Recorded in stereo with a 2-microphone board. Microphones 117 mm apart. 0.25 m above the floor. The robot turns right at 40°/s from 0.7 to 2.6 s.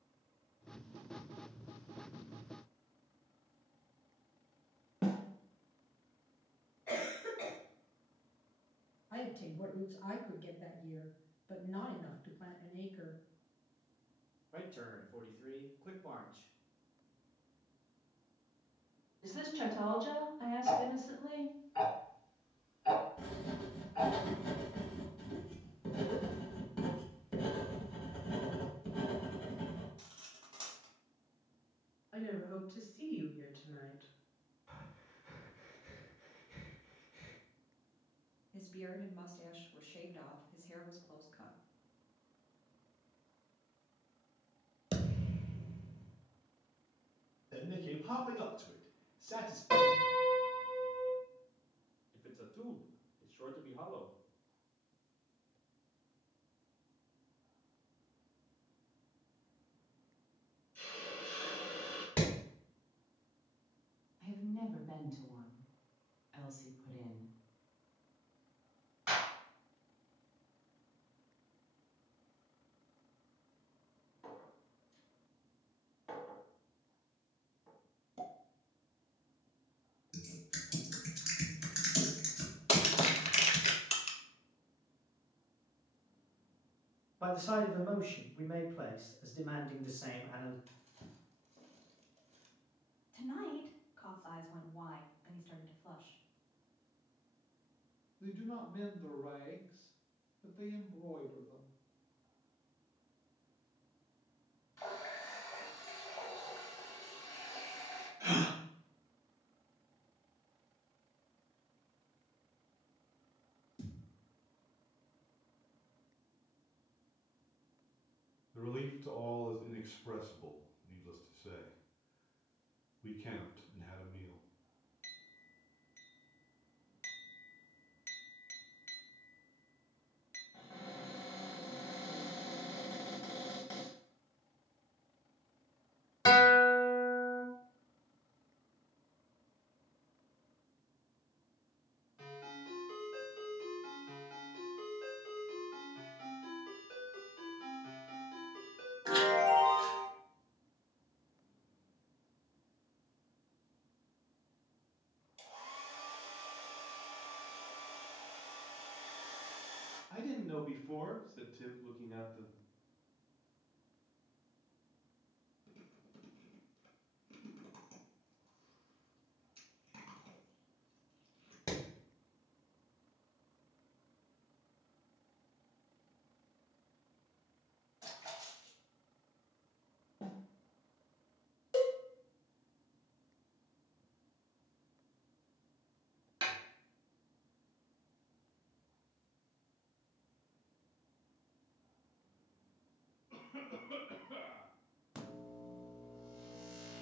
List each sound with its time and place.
5.0 s a snare drum: centre (ahead or behind), 0.9 m
6.9 s a cough: 10° left (ahead or behind), 1.8 m
9.1 s a woman speaking: 20° left (ahead or behind), 1.1 m
14.5 s a man speaking: 10° right (ahead or behind), 1.2 m
19.2 s a woman speaking: 35° right (ahead or behind), 1.3 m
20.6 s ticking: 40° left (ahead or behind), 1.6 m
23.2 s writing: 5° left (ahead or behind), 1.4 m
30.0 s cutlery clinking: 45° right (ahead or behind), 0.9 m
32.1 s a woman speaking: 20° left (ahead or behind), 1.6 m
34.7 s breathing: centre (ahead or behind), 1.7 m
38.5 s a woman speaking: 20° left (ahead or behind), 1.2 m
44.9 s a thud: 50° right (ahead or behind), 0.6 m
47.5 s a man speaking: 30° right (ahead or behind), 1.8 m
49.7 s a piano: 10° right (ahead or behind), 1.9 m
52.1 s a man speaking: 5° right (ahead or behind), 1.6 m
60.8 s a hiss: 15° left (ahead or behind), 1.0 m
62.2 s hammering: 10° left (ahead or behind), 1.6 m
64.2 s a woman speaking: 5° right (ahead or behind), 2.0 m
69.1 s a clap: 10° right (ahead or behind), 2.0 m
74.2 s a clink: centre (ahead or behind), 1.5 m
78.2 s a pop: 60° right (ahead or behind), 0.9 m
80.1 s typing on a keyboard: 5° right (ahead or behind), 1.7 m
82.7 s crushing: 70° left (ahead or behind), 0.7 m
87.2 s a man speaking: 20° right (ahead or behind), 1.2 m
90.7 s a drawer: 80° right, 1.0 m
93.1 s a woman speaking: 15° left (ahead or behind), 1.9 m
98.2 s a man speaking: 15° left (ahead or behind), 1.4 m
104.8 s a running tap: 25° left (ahead or behind), 0.8 m
108.2 s a gasp: 25° right (ahead or behind), 0.8 m
113.8 s a thud: 45° left (ahead or behind), 1.3 m
118.5 s a man speaking: 15° left (ahead or behind), 1.1 m
125.0 s a clink: 20° left (ahead or behind), 0.5 m
130.5 s a cupboard door: 25° left (ahead or behind), 1.1 m
136.2 s a guitar: 30° left (ahead or behind), 0.6 m
142.2 s a ringtone: 10° right (ahead or behind), 1.9 m
149.1 s a chime: 35° right (ahead or behind), 1.6 m
155.4 s a hair dryer: 60° right (ahead or behind), 1.0 m
160.1 s a man speaking: 10° right (ahead or behind), 1.2 m
165.7 s chewing: 55° right (ahead or behind), 1.4 m
171.7 s hammering: 30° left (ahead or behind), 0.7 m
178.0 s a splash: 35° right (ahead or behind), 0.9 m
180.2 s a snare drum: 40° left (ahead or behind), 1.2 m
181.7 s a cowbell: 40° left (ahead or behind), 0.8 m
186.4 s a snare drum: 45° right (ahead or behind), 0.8 m
193.3 s a cough: 25° left (ahead or behind), 1.6 m
195.2 s a microwave: 5° right (ahead or behind), 1.0 m